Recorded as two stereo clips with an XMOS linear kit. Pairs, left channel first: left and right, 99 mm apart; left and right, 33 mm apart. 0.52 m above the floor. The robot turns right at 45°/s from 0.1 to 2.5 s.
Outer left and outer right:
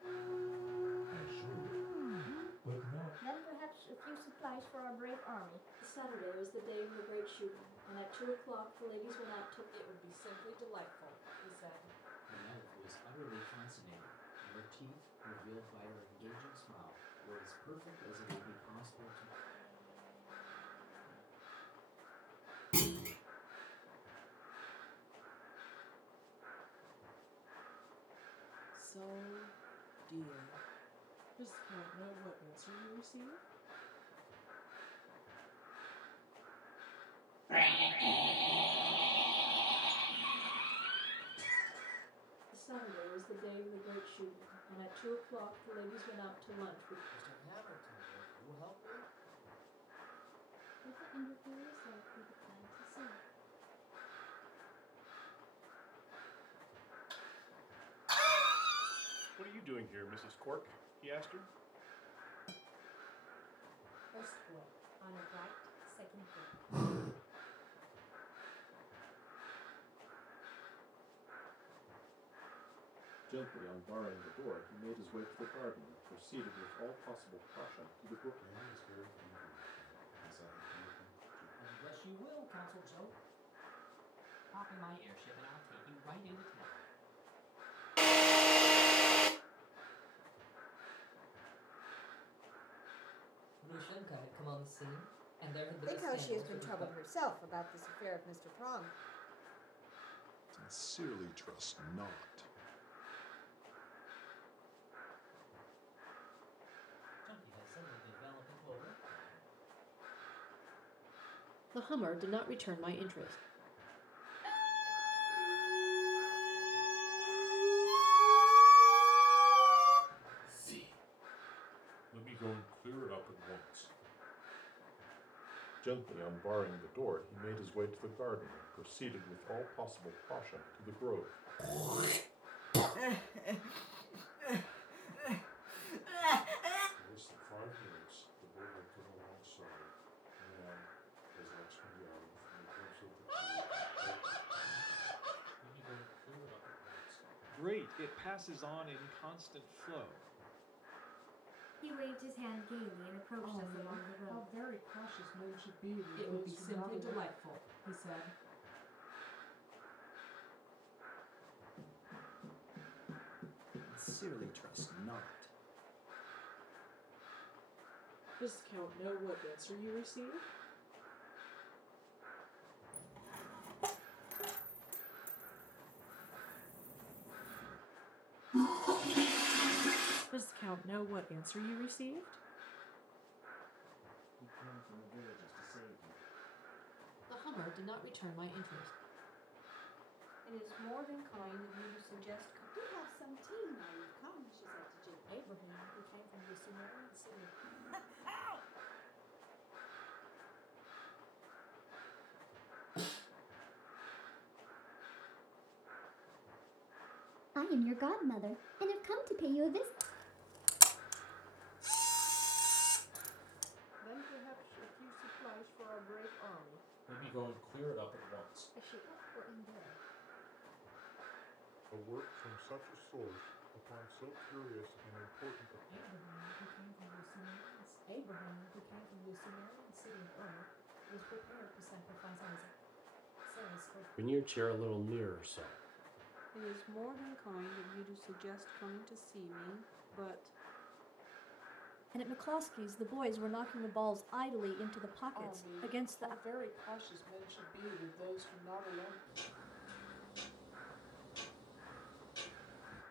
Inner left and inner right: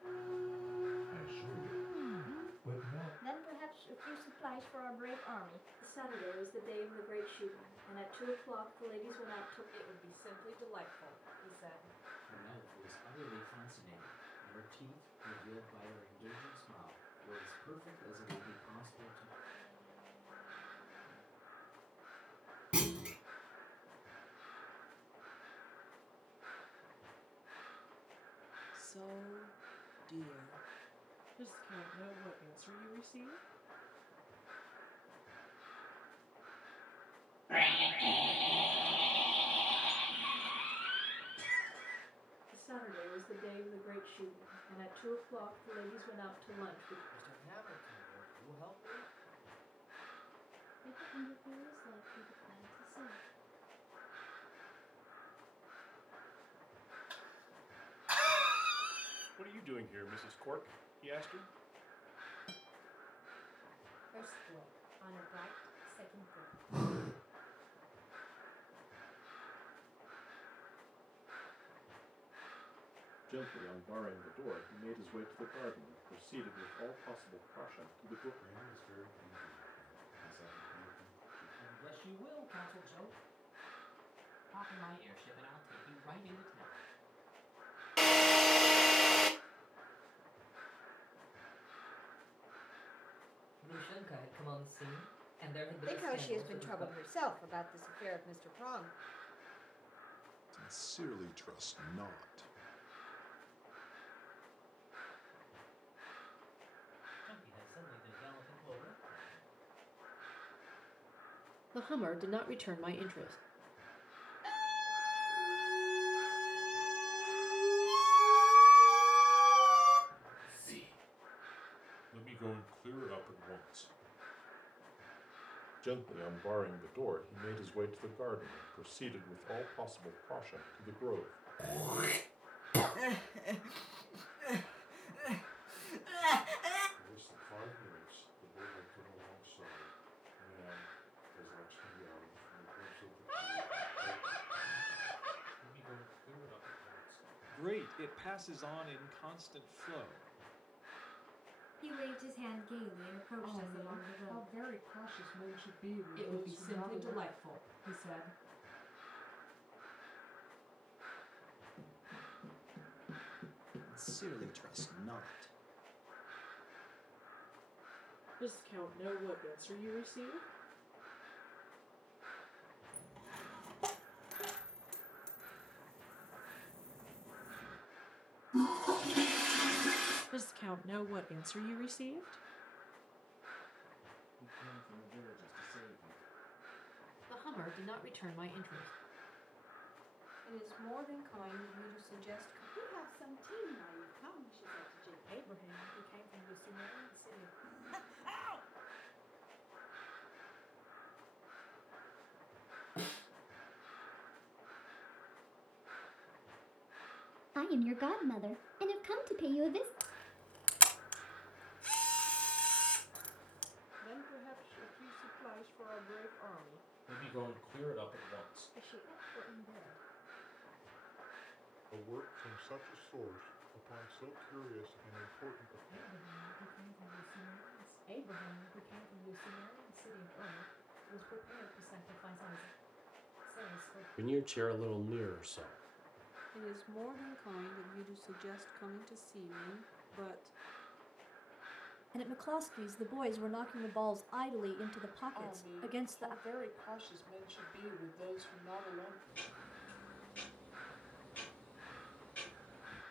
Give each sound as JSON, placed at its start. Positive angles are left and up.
{"t": 1.1, "sound": "a man speaking", "side_deg": 15, "distance_m": 3.0}
{"t": 3.2, "sound": "a woman speaking", "side_deg": 20, "distance_m": 3.0}
{"t": 5.8, "sound": "a woman speaking", "side_deg": 50, "distance_m": 4.0}
{"t": 9.7, "sound": "a woman speaking", "side_deg": 45, "distance_m": 3.5}
{"t": 12.3, "sound": "a man speaking", "side_deg": 45, "distance_m": 5.5}
{"t": 18.3, "sound": "a microwave", "side_deg": 20, "distance_m": 3.5}
{"t": 22.7, "sound": "a clunk", "side_deg": -25, "distance_m": 1.8}
{"t": 28.7, "sound": "a woman speaking", "side_deg": 15, "distance_m": 1.1}
{"t": 31.4, "sound": "a woman speaking", "side_deg": 35, "distance_m": 6.5}
{"t": 37.5, "sound": "a scream", "side_deg": 35, "distance_m": 6.5}
{"t": 42.5, "sound": "a woman speaking", "side_deg": 50, "distance_m": 5.0}
{"t": 47.1, "sound": "a man speaking", "side_deg": 55, "distance_m": 2.5}
{"t": 50.8, "sound": "a woman speaking", "side_deg": 20, "distance_m": 4.5}
{"t": 57.1, "sound": "a cough", "side_deg": -50, "distance_m": 1.3}
{"t": 59.4, "sound": "a man speaking", "side_deg": -10, "distance_m": 1.5}
{"t": 62.5, "sound": "a guitar", "side_deg": 30, "distance_m": 1.6}
{"t": 64.1, "sound": "a woman speaking", "side_deg": -35, "distance_m": 1.6}
{"t": 66.5, "sound": "breathing", "side_deg": -20, "distance_m": 3.5}
{"t": 73.3, "sound": "a man speaking", "side_deg": 20, "distance_m": 6.0}
{"t": 78.4, "sound": "a man speaking", "side_deg": 45, "distance_m": 2.0}
{"t": 81.6, "sound": "a man speaking", "side_deg": 35, "distance_m": 4.5}
{"t": 84.5, "sound": "a man speaking", "side_deg": -20, "distance_m": 4.0}
{"t": 88.0, "sound": "a drill", "side_deg": 10, "distance_m": 1.6}
{"t": 93.6, "sound": "a man speaking", "side_deg": 50, "distance_m": 2.5}
{"t": 95.9, "sound": "a woman speaking", "side_deg": 35, "distance_m": 1.3}
{"t": 100.5, "sound": "a man speaking", "side_deg": 0, "distance_m": 0.7}
{"t": 107.2, "sound": "a man speaking", "side_deg": 45, "distance_m": 3.0}
{"t": 111.7, "sound": "a woman speaking", "side_deg": -30, "distance_m": 1.1}
{"t": 114.4, "sound": "a scream", "side_deg": -20, "distance_m": 1.9}
{"t": 120.1, "sound": "whispering", "side_deg": 75, "distance_m": 3.5}
{"t": 122.1, "sound": "a man speaking", "side_deg": 20, "distance_m": 1.3}
{"t": 125.8, "sound": "a man speaking", "side_deg": 15, "distance_m": 1.7}
{"t": 131.6, "sound": "throat clearing", "side_deg": 65, "distance_m": 1.5}
{"t": 132.9, "sound": "crying", "side_deg": 10, "distance_m": 1.4}
{"t": 137.0, "sound": "a man speaking", "side_deg": 50, "distance_m": 4.5}
{"t": 143.3, "sound": "laughter", "side_deg": 70, "distance_m": 2.0}
{"t": 145.6, "sound": "a man speaking", "side_deg": 55, "distance_m": 4.5}
{"t": 147.5, "sound": "a man speaking", "side_deg": -10, "distance_m": 1.0}
{"t": 151.8, "sound": "a woman speaking", "side_deg": -20, "distance_m": 5.5}
{"t": 153.4, "sound": "a woman speaking", "side_deg": 30, "distance_m": 3.5}
{"t": 156.2, "sound": "a woman speaking", "side_deg": -25, "distance_m": 3.5}
{"t": 161.8, "sound": "footsteps", "side_deg": 0, "distance_m": 3.0}
{"t": 163.9, "sound": "a man speaking", "side_deg": 20, "distance_m": 0.9}
{"t": 168.4, "sound": "a woman speaking", "side_deg": 40, "distance_m": 6.5}
{"t": 172.9, "sound": "a dropped coin", "side_deg": 20, "distance_m": 1.4}
{"t": 178.5, "sound": "a toilet flushing", "side_deg": 10, "distance_m": 4.0}
{"t": 180.3, "sound": "a woman speaking", "side_deg": 20, "distance_m": 0.7}
{"t": 184.4, "sound": "a man speaking", "side_deg": 30, "distance_m": 5.0}
{"t": 187.3, "sound": "a woman speaking", "side_deg": 55, "distance_m": 1.7}
{"t": 190.4, "sound": "a woman speaking", "side_deg": -15, "distance_m": 3.0}
{"t": 192.7, "sound": "a woman speaking", "side_deg": 40, "distance_m": 1.6}
{"t": 195.3, "sound": "a woman speaking", "side_deg": 50, "distance_m": 1.5}
{"t": 197.6, "sound": "laughter", "side_deg": -20, "distance_m": 1.0}
{"t": 203.0, "sound": "a snare drum", "side_deg": 55, "distance_m": 3.5}
{"t": 207.6, "sound": "a woman speaking", "side_deg": -25, "distance_m": 0.8}
{"t": 210.0, "sound": "a camera shutter", "side_deg": 45, "distance_m": 1.0}
{"t": 214.0, "sound": "a woman speaking", "side_deg": 25, "distance_m": 1.4}
{"t": 217.1, "sound": "a man speaking", "side_deg": 40, "distance_m": 1.9}
{"t": 218.8, "sound": "a woman speaking", "side_deg": 20, "distance_m": 6.5}
{"t": 221.9, "sound": "a man speaking", "side_deg": -25, "distance_m": 1.0}
{"t": 225.9, "sound": "a woman speaking", "side_deg": 75, "distance_m": 5.5}
{"t": 228.1, "sound": "a woman speaking", "side_deg": 45, "distance_m": 1.2}
{"t": 234.2, "sound": "a man speaking", "side_deg": -15, "distance_m": 1.0}
{"t": 236.5, "sound": "a woman speaking", "side_deg": -10, "distance_m": 1.0}
{"t": 242.1, "sound": "a woman speaking", "side_deg": -5, "distance_m": 0.8}
{"t": 245.3, "sound": "a woman speaking", "side_deg": -25, "distance_m": 1.5}
{"t": 249.3, "sound": "ticking", "side_deg": 45, "distance_m": 5.0}